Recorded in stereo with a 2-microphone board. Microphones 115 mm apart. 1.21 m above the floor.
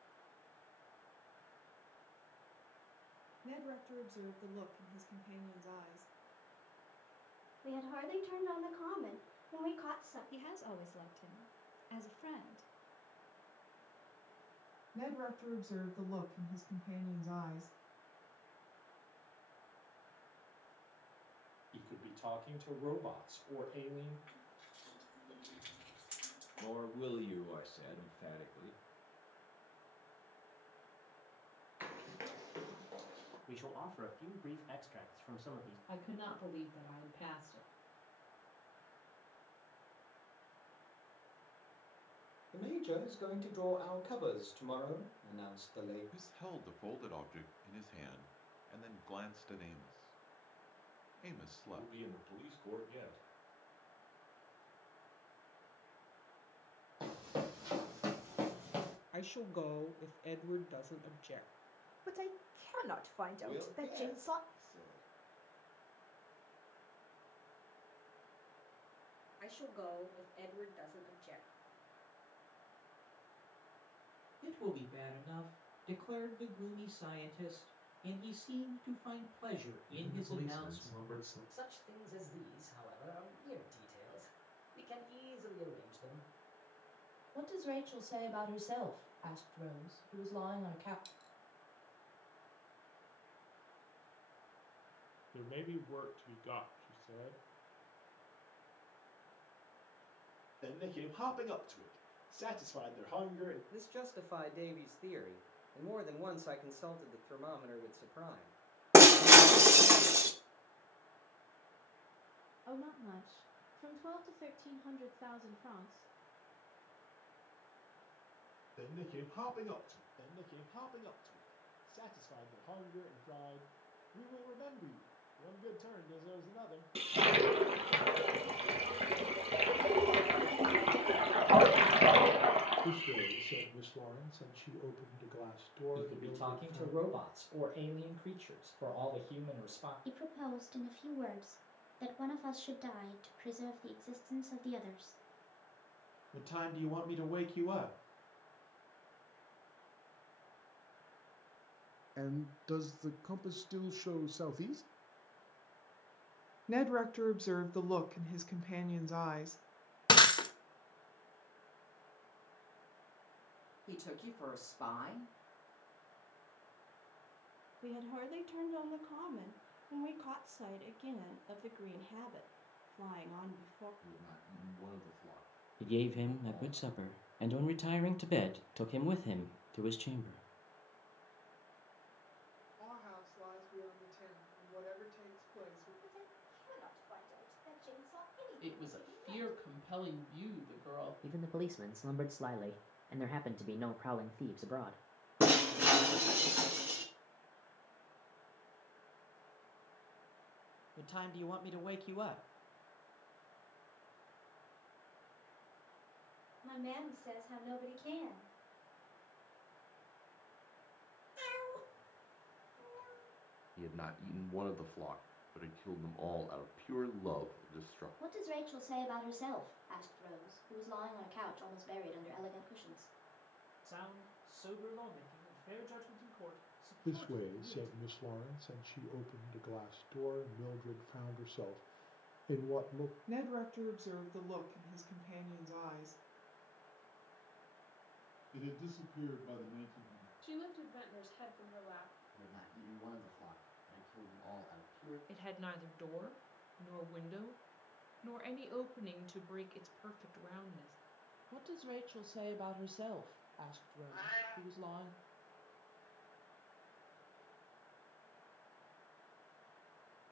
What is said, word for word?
Ned Rector observed the look in his companion's eyes. We had hardly turned on the common when we caught sight. He has always loved him, as a friend. Ned Rector observed the look in his companion's eyes. He could be talking to robots or alien. Nor will you, I said emphatically. We shall offer a few brief extracts from some of these. I could not believe that I had passed it. The Major is going to draw our covers tomorrow, announced the lady. Chris held the folded object in his hand and then glanced at Amos. Amos slept. We'll be in the police court yet. I shall go if Edward doesn't object. But I cannot find out we'll that Jane saw... Silly. I shall go if Edward doesn't object. It will be bad enough, declared the gloomy scientist, and he seemed to find pleasure in Even his announcement. Such things as these, however, are mere details. We can easily arrange them. What does Rachel say about herself? Asked Rose, who was lying on a couch. There may be work to be got, she said. Then they came hopping up to it, satisfied their hunger. And this justified Davy's theory, and more than once I consulted the thermometer with surprise. Oh, not much. From twelve to thirteen hundred thousand francs. Then they came hopping up to it. Then they came hopping up to it, satisfied their hunger, and cried, "We will remember you. One good turn deserves another." This way, said Miss Lawrence, and she opened a glass door. He could be talking to robots or alien creatures for all the human response. He proposed in a few words that one of us should die to preserve the existence of the others. What time do you want me to wake you up? And does the compass still show southeast? Ned Rector observed the look in his companion's eyes. He took you for a spy? We had hardly turned on the common when we caught sight again of the green habit flying on before. You have not eaten one of the flock. He gave him a good supper, and on retiring to bed, took him with him to his chamber. Our house lies beyond the tent, and whatever takes place... But I cannot find out that Jane saw anything. It was a fear-compelling view, the girl... Even the policemen slumbered slyly, and there happened to be no prowling thieves abroad. What time do you want me to wake you up? My mammy says how nobody can. He had not eaten one of the flock, but had killed them all out of pure love of destruction. What does Rachel say about herself? Asked Rose, who was lying on a couch almost buried under elegant cushions. Sound, sober lawmaking, and fair judgment in court. This way, said Miss Lawrence, and she opened a glass door, and Mildred found herself in what looked... Ned Rector observed the look in his companion's eyes. It had disappeared by the nineteen hundreds. She lifted Ventnor's head from her lap. It had not eaten one of the flock, but had killed them all out of pure... It had neither door, nor window, nor any opening to break its perfect roundness. What does Rachel say about herself? Asked Rose, who was lying...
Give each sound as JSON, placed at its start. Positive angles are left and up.
{"t": 3.4, "sound": "a woman speaking", "side_deg": -70, "distance_m": 1.3}
{"t": 7.6, "sound": "a woman speaking", "side_deg": -15, "distance_m": 3.5}
{"t": 10.3, "sound": "a woman speaking", "side_deg": 80, "distance_m": 0.9}
{"t": 14.9, "sound": "a woman speaking", "side_deg": -30, "distance_m": 4.5}
{"t": 21.7, "sound": "a man speaking", "side_deg": -50, "distance_m": 1.9}
{"t": 24.3, "sound": "crushing", "side_deg": -15, "distance_m": 4.0}
{"t": 26.6, "sound": "a man speaking", "side_deg": 55, "distance_m": 1.4}
{"t": 31.8, "sound": "running footsteps", "side_deg": -15, "distance_m": 1.2}
{"t": 33.5, "sound": "a man speaking", "side_deg": 0, "distance_m": 2.0}
{"t": 35.9, "sound": "a woman speaking", "side_deg": 70, "distance_m": 1.6}
{"t": 42.5, "sound": "a man speaking", "side_deg": 50, "distance_m": 2.0}
{"t": 46.1, "sound": "a man speaking", "side_deg": 5, "distance_m": 0.8}
{"t": 51.7, "sound": "a man speaking", "side_deg": -55, "distance_m": 2.5}
{"t": 57.0, "sound": "running footsteps", "side_deg": -45, "distance_m": 3.0}
{"t": 59.1, "sound": "a woman speaking", "side_deg": 75, "distance_m": 0.7}
{"t": 62.1, "sound": "a woman speaking", "side_deg": -25, "distance_m": 1.0}
{"t": 63.4, "sound": "a man speaking", "side_deg": -60, "distance_m": 2.0}
{"t": 69.4, "sound": "a woman speaking", "side_deg": 5, "distance_m": 3.0}
{"t": 74.4, "sound": "a man speaking", "side_deg": -45, "distance_m": 3.0}
{"t": 79.9, "sound": "a man speaking", "side_deg": 20, "distance_m": 4.5}
{"t": 81.5, "sound": "a man speaking", "side_deg": -30, "distance_m": 4.5}
{"t": 87.3, "sound": "a woman speaking", "side_deg": -25, "distance_m": 4.5}
{"t": 91.0, "sound": "a dropped coin", "side_deg": -45, "distance_m": 1.0}
{"t": 95.3, "sound": "a man speaking", "side_deg": 65, "distance_m": 0.7}
{"t": 100.6, "sound": "a man speaking", "side_deg": -10, "distance_m": 2.5}
{"t": 103.7, "sound": "a man speaking", "side_deg": -20, "distance_m": 1.1}
{"t": 108.9, "sound": "breaking glass", "side_deg": -20, "distance_m": 0.9}
{"t": 112.7, "sound": "a woman speaking", "side_deg": -25, "distance_m": 0.8}
{"t": 118.8, "sound": "a man speaking", "side_deg": 20, "distance_m": 4.5}
{"t": 120.2, "sound": "a man speaking", "side_deg": 45, "distance_m": 0.9}
{"t": 127.0, "sound": "a toilet flushing", "side_deg": -60, "distance_m": 0.8}
{"t": 132.8, "sound": "a man speaking", "side_deg": 55, "distance_m": 1.4}
{"t": 135.9, "sound": "a man speaking", "side_deg": -70, "distance_m": 1.1}
{"t": 140.1, "sound": "a woman speaking", "side_deg": -10, "distance_m": 1.8}
{"t": 146.3, "sound": "a man speaking", "side_deg": 50, "distance_m": 1.4}
{"t": 152.2, "sound": "a man speaking", "side_deg": -35, "distance_m": 0.7}
{"t": 156.7, "sound": "a woman speaking", "side_deg": 10, "distance_m": 0.6}
{"t": 160.1, "sound": "breaking glass", "side_deg": 40, "distance_m": 0.5}
{"t": 163.9, "sound": "a woman speaking", "side_deg": 25, "distance_m": 2.0}
{"t": 167.8, "sound": "a woman speaking", "side_deg": -70, "distance_m": 0.9}
{"t": 174.0, "sound": "a man speaking", "side_deg": 35, "distance_m": 3.0}
{"t": 175.8, "sound": "a man speaking", "side_deg": 65, "distance_m": 0.6}
{"t": 182.8, "sound": "a woman speaking", "side_deg": 0, "distance_m": 3.5}
{"t": 186.0, "sound": "a woman speaking", "side_deg": -10, "distance_m": 4.0}
{"t": 188.6, "sound": "a woman speaking", "side_deg": -55, "distance_m": 2.0}
{"t": 191.2, "sound": "a man speaking", "side_deg": -15, "distance_m": 0.5}
{"t": 195.4, "sound": "breaking glass", "side_deg": -20, "distance_m": 2.0}
{"t": 201.0, "sound": "a man speaking", "side_deg": 50, "distance_m": 0.8}
{"t": 206.6, "sound": "a woman speaking", "side_deg": -30, "distance_m": 4.0}
{"t": 211.4, "sound": "a cat meowing", "side_deg": -20, "distance_m": 4.5}
{"t": 213.8, "sound": "a man speaking", "side_deg": 15, "distance_m": 0.8}
{"t": 218.2, "sound": "a woman speaking", "side_deg": -15, "distance_m": 2.5}
{"t": 223.8, "sound": "a man speaking", "side_deg": -30, "distance_m": 2.5}
{"t": 227.1, "sound": "a man speaking", "side_deg": 40, "distance_m": 0.7}
{"t": 233.3, "sound": "a woman speaking", "side_deg": -75, "distance_m": 1.4}
{"t": 238.5, "sound": "a man speaking", "side_deg": 70, "distance_m": 2.0}
{"t": 240.4, "sound": "a woman speaking", "side_deg": 45, "distance_m": 2.0}
{"t": 242.3, "sound": "a man speaking", "side_deg": 35, "distance_m": 2.5}
{"t": 245.3, "sound": "a woman speaking", "side_deg": -5, "distance_m": 1.1}
{"t": 251.5, "sound": "a woman speaking", "side_deg": -45, "distance_m": 0.9}
{"t": 254.1, "sound": "a cat meowing", "side_deg": 40, "distance_m": 0.9}